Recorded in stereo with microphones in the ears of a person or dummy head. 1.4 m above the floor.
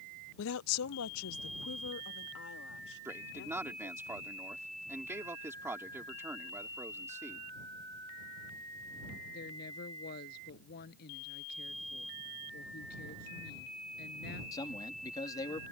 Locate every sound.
0.4 s a woman speaking: 65° left (ahead or behind); by 4.0 s 60° left (ahead or behind)
3.0 s a man speaking: 20° right (ahead or behind)
9.3 s a woman speaking: 55° left (ahead or behind)
14.5 s a man speaking: 25° left (ahead or behind)